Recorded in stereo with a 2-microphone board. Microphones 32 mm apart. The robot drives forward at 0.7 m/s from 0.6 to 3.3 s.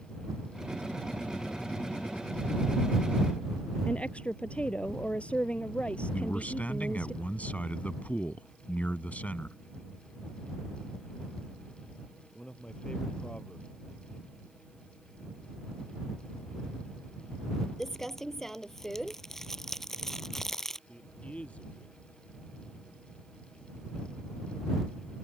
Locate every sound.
3.9 s a woman speaking: 40° left (ahead or behind)
6.1 s a man speaking: 50° left (ahead or behind)
12.3 s a man speaking: 30° left (ahead or behind)
17.8 s crumpling: 15° left (ahead or behind)
20.9 s a man speaking: 40° left (ahead or behind)